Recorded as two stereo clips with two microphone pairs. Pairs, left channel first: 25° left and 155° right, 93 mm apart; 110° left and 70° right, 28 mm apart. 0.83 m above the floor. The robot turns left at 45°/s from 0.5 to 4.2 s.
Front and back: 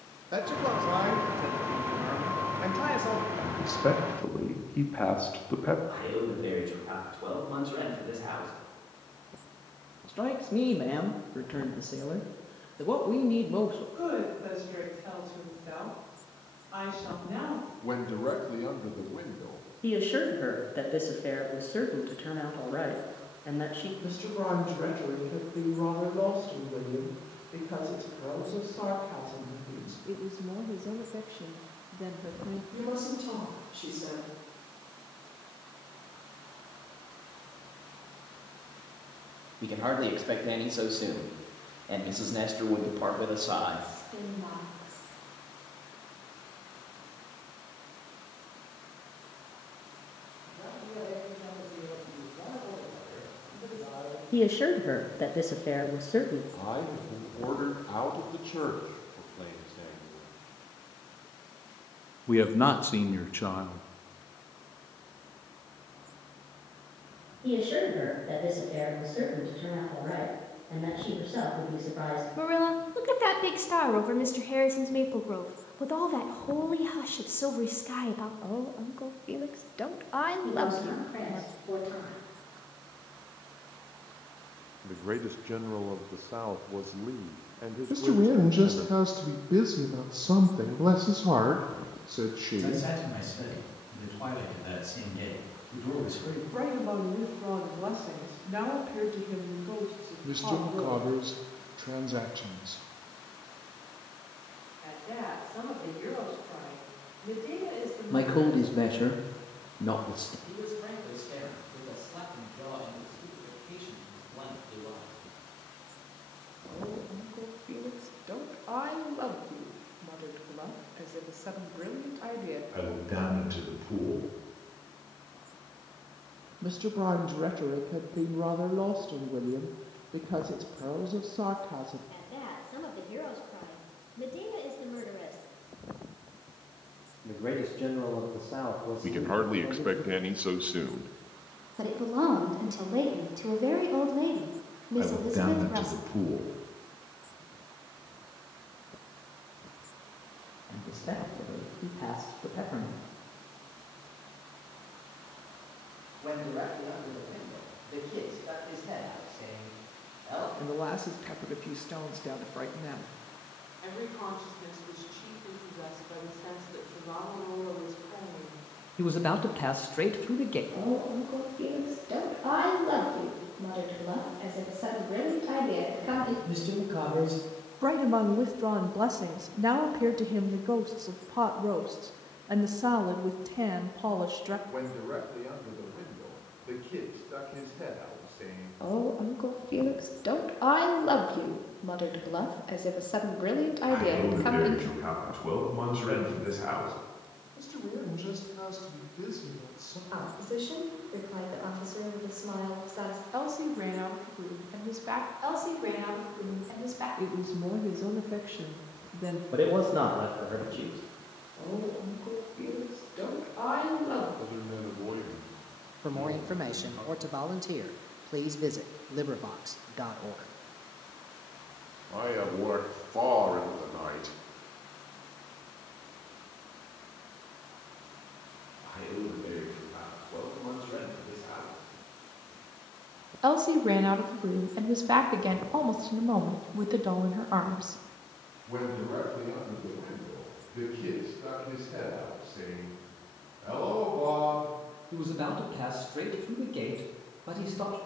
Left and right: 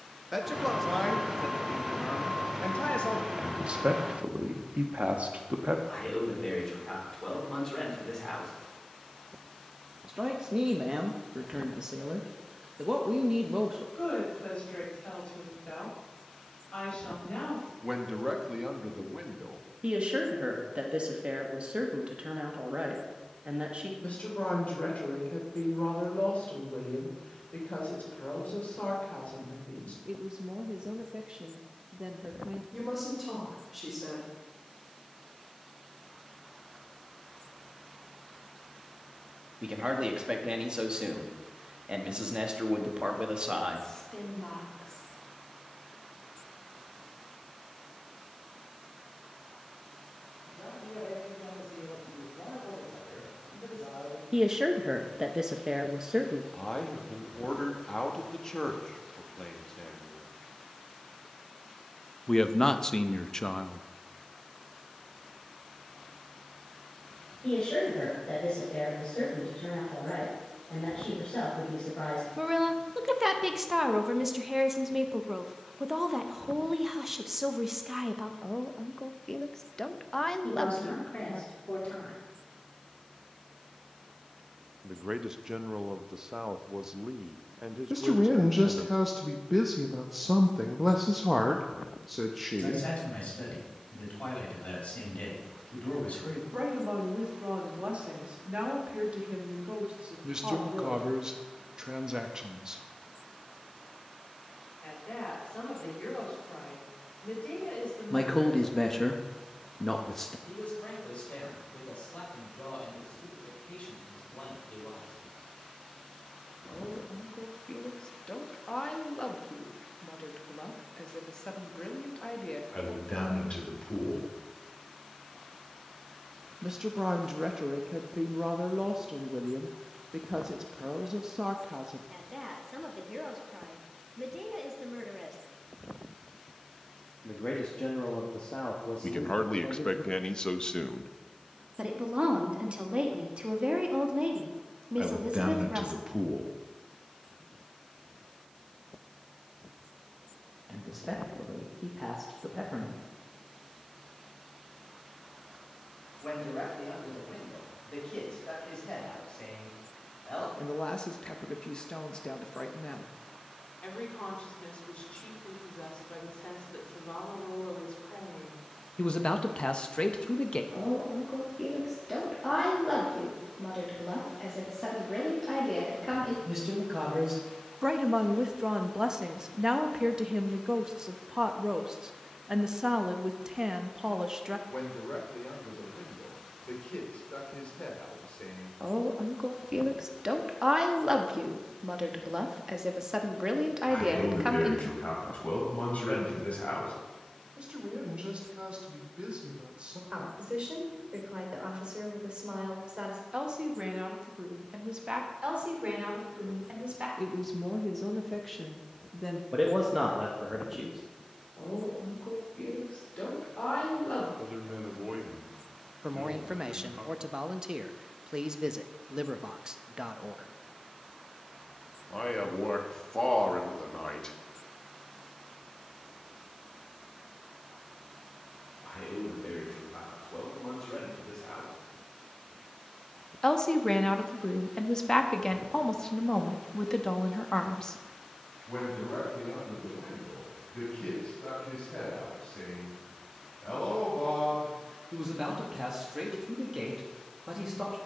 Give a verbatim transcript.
Respectfully, he passed the pepper. I owe the village about twelve months' rent for this house. Strikes me, ma'am, returned the sailor, that what we need most... Good, Mister Keltruthel. I shall now... When directly under the window... He assured her that this affair was certain to turn out all right, and that she... Mister Grimes' rhetoric had been rather lost on William, because its pearls of sarcasm had been... It was more his own affection than her kind... You mustn't talk, she said. We can hardly expect Annie so soon, and Missus Nestor would depart with a sigh. Spin box. He assured her that this affair was certain. I have been ordered out of the church, proclaimed Samuel. We have not seen your child. He assured her that this affair was certain to turn out all right, and that she herself would be surprised. Marilla, look at that big star over Mister Harrison's maple grove, with all that holy hush of silvery sky about. Oh, Uncle Felix, don't I love you? The greatest general of the South was Lee, and his... Mister Wynne just has to be busy about something, bless his heart, said she. I sat in my study in the twilight of that same day. The door was hurried. Bright among withdrawn blessings now appeared to him the ghosts of Mister Micawber's transactions. At that, some of the heroes cried, Medea is the... My cold is better, notwithstanding. He was frankly staring, with a slapping jaw and a stupefaction in his blank blue eyes. Oh, Uncle Felix, don't I love you, muttered Gluck, as if a sudden brilliant idea... I looked down into the pool. Mister Brown's rhetoric had been rather lost on William, because its pearls of sarcasm... At that, some of the heroes cried, Medea is the murderess. The greatest general of the South was... We can hardly expect Annie so soon. But it belonged, until lately, to a very old lady, Miss I looked down into Russell. The pool. And respectfully, he passed the peppermint. When directly under the window, the kid stuck his head out, saying, "Well?" And the lasses peppered a few stones down to frighten them. Every consciousness was chiefly possessed by the sense that Savonarola was praying. He was about to pass straight through the gate. Oh, Uncle Felix, don't I love you, muttered Gluck, as if a sudden brilliant idea had come in. Mister Micawber's... Bright among withdrawn blessings now appeared to him the ghosts of pot roasts, and the salad with tan polished dry... When directly under the window, the kid stuck his head out, saying, Oh, Uncle Felix, don't I love you, muttered Gluck, as if a sudden brilliant idea had come in. I have twelve months' rent for this house. Mister Reardon just has to be busy about some... Opposition, replied the officer with a smile of satisfaction. Elsie ran out of the room and was back. Elsie ran out of the room and was back. It was more his own affection than... But it was not left for her to choose. Oh, Uncle Felix, don't I love you. Other men avoid him. For more information or to volunteer, please visit LibriVox dot org. I have worked far into the night. I owe the marriage about twelve months' rent for this house. Elsie ran out of the room and was back again almost in a moment with the doll in her arms. When directly under the window, the kid stuck his head out, saying, Hello, Bob. He was about to pass straight through the gate, but he stopped.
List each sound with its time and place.
0.3 s a man speaking: 155° right, 1.4 m; by 3.3 s 80° left, 1.4 m
3.4 s a man speaking: 15° right, 1.1 m; by 5.8 s 50° right, 1.1 m
5.9 s a man speaking: straight behind, 3 m
10.1 s a woman speaking: 40° right, 0.9 m
13.9 s a woman speaking: 150° left, 5 m
17.8 s a man speaking: 5° left, 1.2 m
19.8 s a woman speaking: 40° right, 1.4 m
24.0 s a woman speaking: 90° left, 3 m
30.1 s a woman speaking: 110° right, 0.8 m
32.7 s a woman speaking: 155° right, 3 m
39.6 s a man speaking: 120° right, 1.2 m
43.8 s a woman speaking: straight behind, 1.8 m
50.5 s a man speaking: 90° left, 2.5 m
54.3 s a woman speaking: 20° right, 0.6 m
56.5 s a man speaking: 45° left, 1.2 m
62.3 s a man speaking: 70° left, 0.5 m
67.4 s a woman speaking: 130° left, 3.5 m
72.4 s a woman speaking: 5° right, 0.7 m
78.4 s a woman speaking: 90° left, 0.6 m
80.4 s a woman speaking: 90° left, 2 m
84.8 s a man speaking: 125° right, 0.5 m
87.9 s a man speaking: 160° right, 0.6 m
92.6 s a man speaking: 85° left, 4 m
96.5 s a woman speaking: 90° right, 1.9 m
100.2 s a man speaking: 130° right, 0.8 m
104.8 s a woman speaking: 85° left, 4.5 m
108.1 s a man speaking: 35° left, 0.8 m
110.5 s a man speaking: 135° left, 4 m
116.7 s a woman speaking: 160° left, 1.3 m
122.7 s a man speaking: 150° left, 2.5 m
126.6 s a woman speaking: 140° right, 0.6 m
132.1 s a woman speaking: 15° left, 1.3 m
137.2 s a man speaking: 90° left, 1.1 m
139.0 s a man speaking: 145° left, 0.6 m
141.8 s a woman speaking: 115° right, 1.3 m
145.0 s a man speaking: 125° right, 0.9 m
150.7 s a man speaking: 15° left, 1.1 m
156.2 s a man speaking: 160° left, 4 m
160.6 s a woman speaking: 105° left, 0.6 m
163.8 s a woman speaking: 75° left, 2 m
169.0 s a man speaking: 95° left, 0.6 m
170.7 s a woman speaking: 170° right, 1.8 m
176.4 s a man speaking: 150° right, 2.5 m
177.8 s a woman speaking: 130° right, 0.8 m
184.7 s a man speaking: 140° left, 2 m
188.8 s a woman speaking: 5° right, 1.1 m
193.9 s a man speaking: 130° left, 4.5 m
197.6 s a man speaking: 30° right, 2 m
200.1 s a woman speaking: 120° right, 2.5 m
203.3 s a woman speaking: 115° right, 1.3 m
205.4 s a woman speaking: 105° right, 2 m
207.2 s a woman speaking: 170° right, 0.9 m
209.5 s a man speaking: 150° right, 1.0 m
211.6 s a woman speaking: 95° left, 3 m
214.4 s a man speaking: 140° right, 1.5 m
216.0 s a man speaking: 125° right, 0.6 m
222.1 s a man speaking: 170° left, 1.3 m
228.8 s a man speaking: 60° left, 2.5 m
233.4 s a woman speaking: 175° left, 0.8 m
238.7 s a man speaking: 160° left, 4 m
245.1 s a man speaking: 145° right, 1.5 m